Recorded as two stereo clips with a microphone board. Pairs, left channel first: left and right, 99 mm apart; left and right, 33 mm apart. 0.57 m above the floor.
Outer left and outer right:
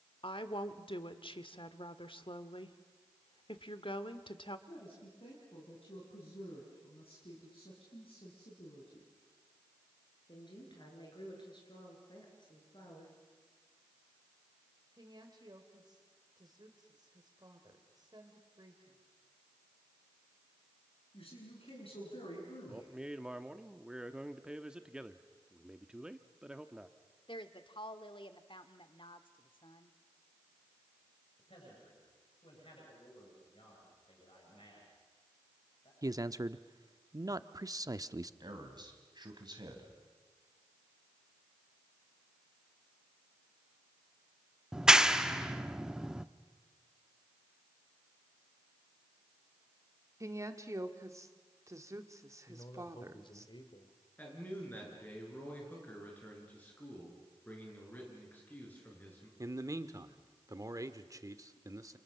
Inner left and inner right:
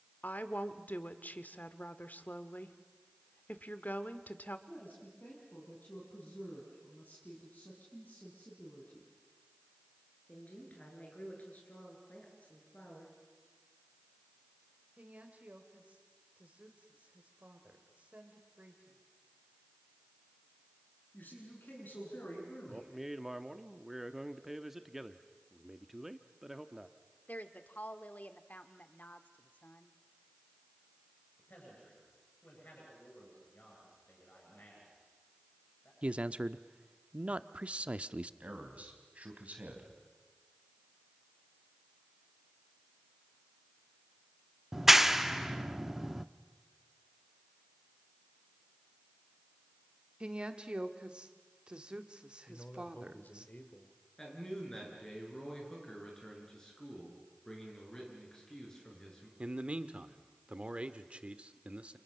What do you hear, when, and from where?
0.2 s a woman speaking: 60° left (ahead or behind), 1.3 m
4.7 s a woman speaking: 70° left (ahead or behind), 4 m
10.3 s a woman speaking: 50° left (ahead or behind), 7.5 m
15.0 s a woman speaking: 40° right (ahead or behind), 2.5 m
21.1 s a man speaking: 70° left (ahead or behind), 8.5 m
22.7 s a man speaking: 10° right (ahead or behind), 0.8 m
27.3 s a woman speaking: 55° left (ahead or behind), 1.2 m
31.4 s a man speaking: 65° left (ahead or behind), 9.5 m
36.0 s a man speaking: 35° right (ahead or behind), 0.7 m
38.4 s a man speaking: 45° right (ahead or behind), 3.5 m
44.7 s a clap: 5° right (ahead or behind), 0.7 m
50.2 s a woman speaking: 30° right (ahead or behind), 1.7 m
52.5 s a man speaking: 55° left (ahead or behind), 2.5 m
54.2 s a man speaking: 15° left (ahead or behind), 7.5 m
59.4 s a man speaking: 35° right (ahead or behind), 1.3 m